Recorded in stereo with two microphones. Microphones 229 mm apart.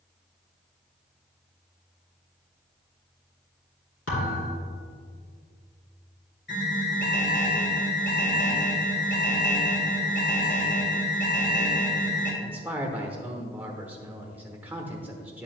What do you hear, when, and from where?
4.1 s a thud: 85° left, 3 m
6.5 s an alarm: 55° left (ahead or behind), 3 m
12.4 s a man speaking: 10° right (ahead or behind), 1.0 m